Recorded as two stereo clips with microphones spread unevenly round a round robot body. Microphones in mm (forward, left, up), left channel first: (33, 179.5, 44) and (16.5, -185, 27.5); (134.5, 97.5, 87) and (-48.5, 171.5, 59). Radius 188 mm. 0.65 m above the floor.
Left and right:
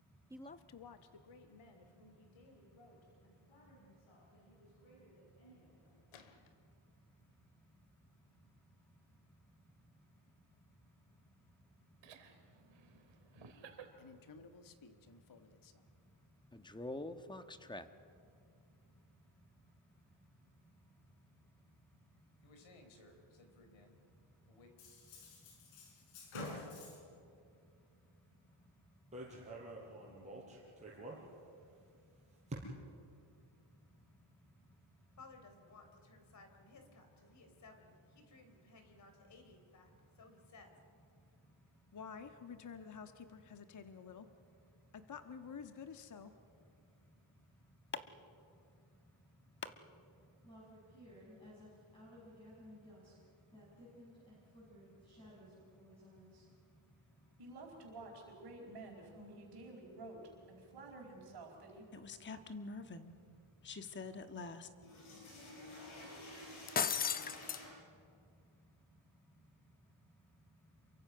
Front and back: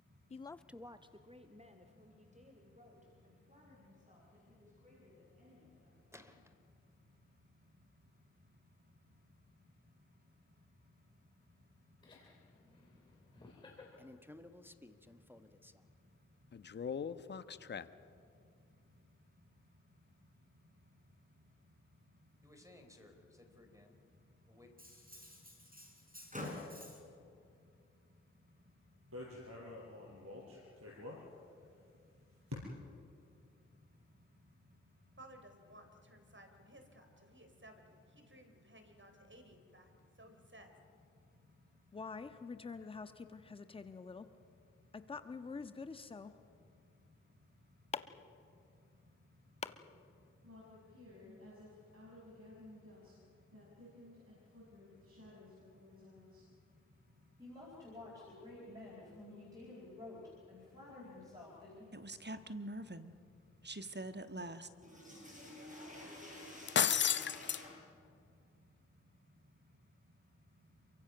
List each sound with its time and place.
0.3 s a woman speaking: 35° right, 0.6 m; by 6.1 s 105° left, 8.5 m
6.1 s a gunshot: 80° left, 2.0 m
12.0 s laughter: 100° right, 3 m
14.0 s a man speaking: 90° left, 1.6 m
16.5 s a man speaking: 10° left, 1.1 m
22.4 s a man speaking: 85° left, 4.5 m
24.8 s cutlery clinking: 110° left, 5 m
26.3 s a door slam: 105° left, 5.5 m
29.1 s hammering: 165° right, 5 m
35.2 s a woman speaking: 135° left, 3.5 m
41.9 s a woman speaking: 45° left, 1.2 m
47.9 s chopping: 30° left, 0.8 m
50.4 s a woman speaking: 165° left, 6 m
57.4 s a woman speaking: 130° right, 4.5 m
61.9 s a woman speaking: 150° left, 1.3 m
64.8 s a toilet flushing: 105° left, 8.5 m
66.7 s breaking glass: 20° left, 0.8 m